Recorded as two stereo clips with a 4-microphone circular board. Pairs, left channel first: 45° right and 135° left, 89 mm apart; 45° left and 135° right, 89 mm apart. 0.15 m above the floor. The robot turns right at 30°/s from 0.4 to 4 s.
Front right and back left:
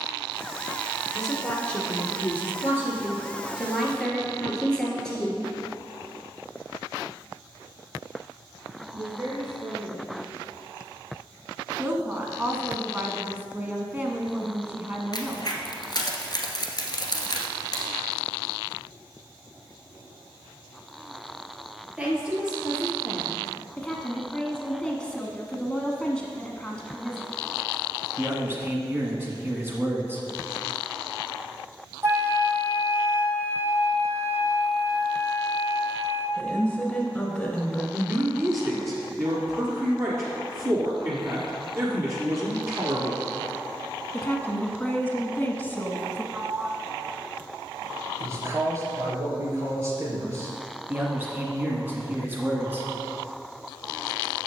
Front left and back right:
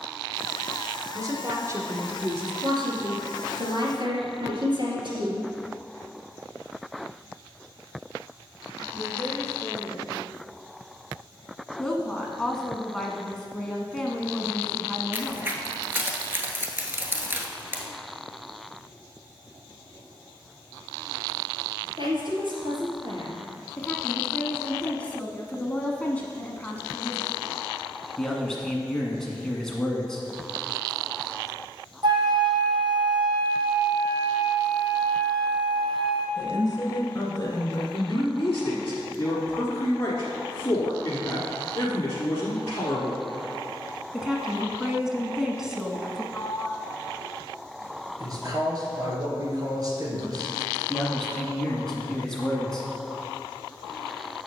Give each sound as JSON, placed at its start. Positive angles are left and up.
{"t": 1.1, "sound": "a woman speaking", "azimuth_deg": -130, "distance_m": 1.6}
{"t": 2.6, "sound": "a woman speaking", "azimuth_deg": -165, "distance_m": 2.5}
{"t": 8.9, "sound": "a woman speaking", "azimuth_deg": 135, "distance_m": 2.5}
{"t": 11.8, "sound": "a woman speaking", "azimuth_deg": 115, "distance_m": 1.2}
{"t": 15.1, "sound": "a crack", "azimuth_deg": -70, "distance_m": 1.2}
{"t": 22.0, "sound": "a woman speaking", "azimuth_deg": -145, "distance_m": 3.0}
{"t": 23.8, "sound": "a woman speaking", "azimuth_deg": 15, "distance_m": 1.0}
{"t": 28.2, "sound": "a man speaking", "azimuth_deg": 120, "distance_m": 1.4}
{"t": 32.0, "sound": "a flute", "azimuth_deg": -165, "distance_m": 1.4}
{"t": 36.4, "sound": "a woman speaking", "azimuth_deg": 25, "distance_m": 1.3}
{"t": 37.9, "sound": "a man speaking", "azimuth_deg": 95, "distance_m": 1.6}
{"t": 44.1, "sound": "a woman speaking", "azimuth_deg": -65, "distance_m": 1.1}
{"t": 46.3, "sound": "a sliding door", "azimuth_deg": 80, "distance_m": 0.8}
{"t": 48.2, "sound": "a man speaking", "azimuth_deg": -175, "distance_m": 3.0}
{"t": 50.9, "sound": "a man speaking", "azimuth_deg": 120, "distance_m": 1.6}